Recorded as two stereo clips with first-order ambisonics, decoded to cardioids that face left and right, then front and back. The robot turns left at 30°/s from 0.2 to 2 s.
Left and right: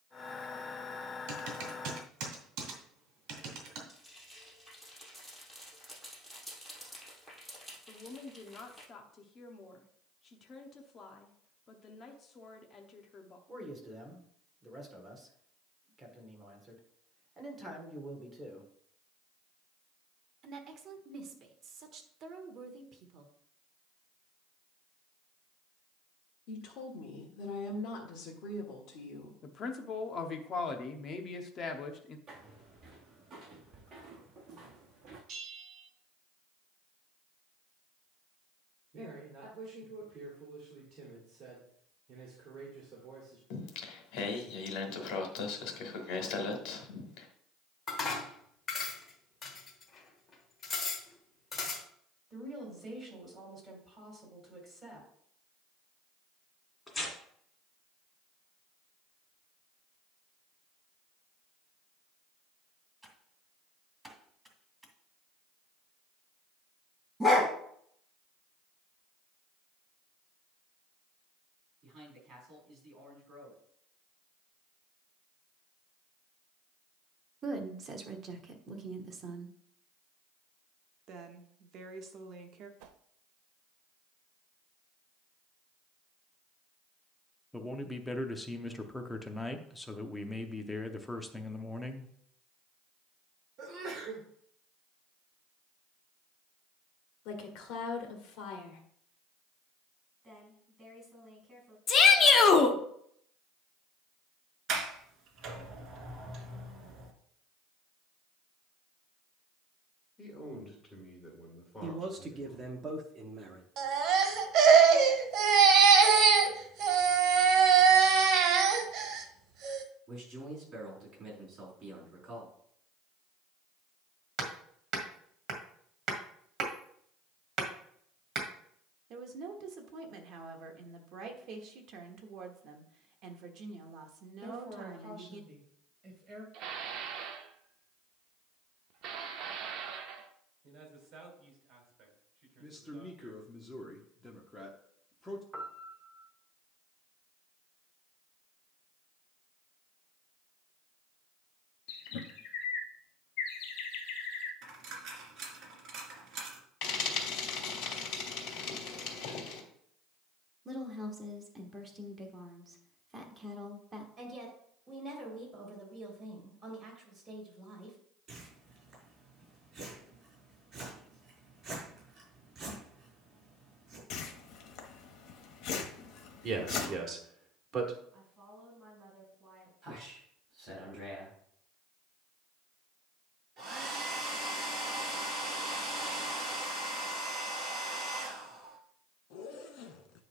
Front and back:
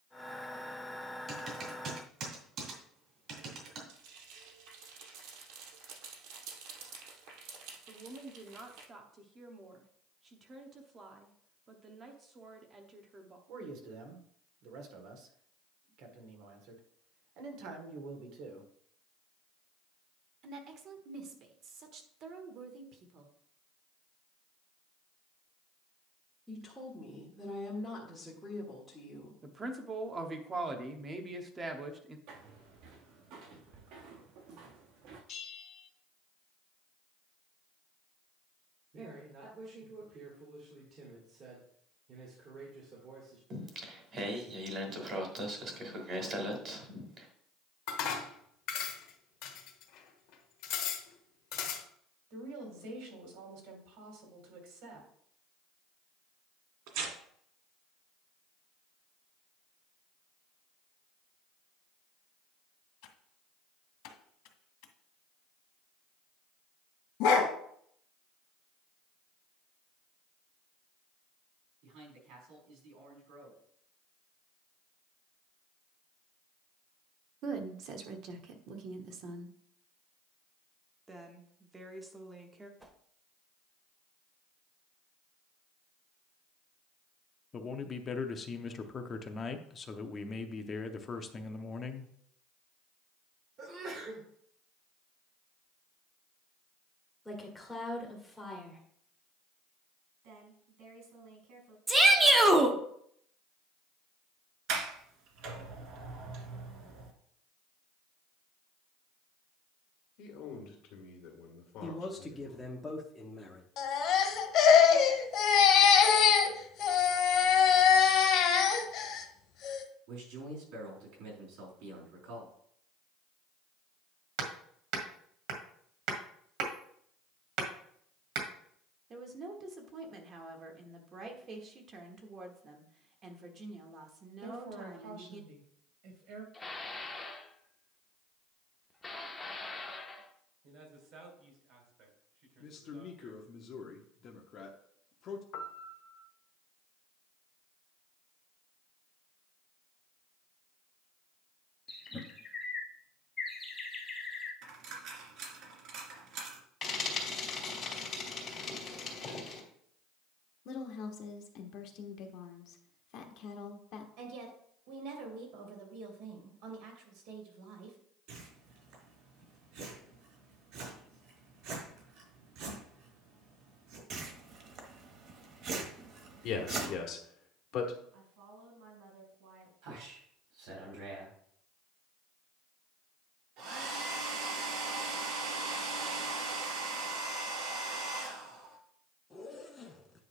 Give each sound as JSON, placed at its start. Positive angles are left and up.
{"t": 1.3, "sound": "typing on a keyboard", "azimuth_deg": -105, "distance_m": 2.5}
{"t": 3.9, "sound": "frying", "azimuth_deg": 180, "distance_m": 2.5}
{"t": 7.9, "sound": "a woman speaking", "azimuth_deg": 130, "distance_m": 0.8}
{"t": 13.5, "sound": "a man speaking", "azimuth_deg": -165, "distance_m": 1.6}
{"t": 20.4, "sound": "a woman speaking", "azimuth_deg": -140, "distance_m": 1.2}
{"t": 26.5, "sound": "a woman speaking", "azimuth_deg": 85, "distance_m": 1.5}
{"t": 29.4, "sound": "a man speaking", "azimuth_deg": 120, "distance_m": 0.8}
{"t": 32.3, "sound": "footsteps", "azimuth_deg": -155, "distance_m": 4.0}
{"t": 35.3, "sound": "a bell", "azimuth_deg": -40, "distance_m": 1.3}
{"t": 38.9, "sound": "a man speaking", "azimuth_deg": -130, "distance_m": 2.0}
{"t": 43.5, "sound": "singing", "azimuth_deg": 120, "distance_m": 1.5}
{"t": 47.9, "sound": "dishes clattering", "azimuth_deg": 25, "distance_m": 1.2}
{"t": 52.3, "sound": "a woman speaking", "azimuth_deg": -175, "distance_m": 3.0}
{"t": 56.9, "sound": "tearing paper", "azimuth_deg": 170, "distance_m": 2.0}
{"t": 63.0, "sound": "typing on a keyboard", "azimuth_deg": -5, "distance_m": 2.0}
{"t": 67.2, "sound": "a dog barking", "azimuth_deg": -10, "distance_m": 1.9}
{"t": 71.8, "sound": "a man speaking", "azimuth_deg": -150, "distance_m": 5.0}
{"t": 77.4, "sound": "a woman speaking", "azimuth_deg": -150, "distance_m": 1.1}
{"t": 81.1, "sound": "a woman speaking", "azimuth_deg": -110, "distance_m": 1.0}
{"t": 82.8, "sound": "a whoosh", "azimuth_deg": -100, "distance_m": 0.6}
{"t": 87.5, "sound": "a man speaking", "azimuth_deg": 15, "distance_m": 0.6}
{"t": 93.6, "sound": "a sneeze", "azimuth_deg": -130, "distance_m": 2.0}
{"t": 97.2, "sound": "a woman speaking", "azimuth_deg": 90, "distance_m": 1.7}
{"t": 100.2, "sound": "a woman speaking", "azimuth_deg": -170, "distance_m": 4.0}
{"t": 101.9, "sound": "a shout", "azimuth_deg": 115, "distance_m": 0.9}
{"t": 104.7, "sound": "a sliding door", "azimuth_deg": -145, "distance_m": 1.4}
{"t": 110.2, "sound": "a man speaking", "azimuth_deg": 10, "distance_m": 2.0}
{"t": 111.8, "sound": "a man speaking", "azimuth_deg": -60, "distance_m": 0.8}
{"t": 113.8, "sound": "a baby crying", "azimuth_deg": -45, "distance_m": 1.2}
{"t": 120.1, "sound": "a man speaking", "azimuth_deg": -155, "distance_m": 4.0}
{"t": 124.4, "sound": "hammering", "azimuth_deg": -150, "distance_m": 1.7}
{"t": 129.1, "sound": "a woman speaking", "azimuth_deg": -125, "distance_m": 1.2}
{"t": 134.4, "sound": "a woman speaking", "azimuth_deg": -160, "distance_m": 2.5}
{"t": 136.5, "sound": "dishes clattering", "azimuth_deg": -75, "distance_m": 0.8}
{"t": 140.6, "sound": "a man speaking", "azimuth_deg": -140, "distance_m": 3.0}
{"t": 142.6, "sound": "a man speaking", "azimuth_deg": 15, "distance_m": 0.8}
{"t": 145.5, "sound": "a piano", "azimuth_deg": -10, "distance_m": 0.7}
{"t": 151.9, "sound": "a bird", "azimuth_deg": 70, "distance_m": 1.5}
{"t": 154.6, "sound": "a dropped coin", "azimuth_deg": -140, "distance_m": 1.9}
{"t": 156.8, "sound": "frying", "azimuth_deg": 65, "distance_m": 2.5}
{"t": 160.7, "sound": "a woman speaking", "azimuth_deg": -15, "distance_m": 1.2}
{"t": 164.2, "sound": "a woman speaking", "azimuth_deg": -165, "distance_m": 2.5}
{"t": 168.3, "sound": "a whoosh", "azimuth_deg": -155, "distance_m": 4.5}
{"t": 174.1, "sound": "a whoosh", "azimuth_deg": 130, "distance_m": 1.1}
{"t": 176.4, "sound": "a man speaking", "azimuth_deg": -30, "distance_m": 1.2}
{"t": 178.1, "sound": "a woman speaking", "azimuth_deg": -170, "distance_m": 4.5}
{"t": 179.8, "sound": "a man speaking", "azimuth_deg": -170, "distance_m": 3.0}
{"t": 183.6, "sound": "a hair dryer", "azimuth_deg": -150, "distance_m": 4.0}
{"t": 189.3, "sound": "a zipper", "azimuth_deg": 75, "distance_m": 1.1}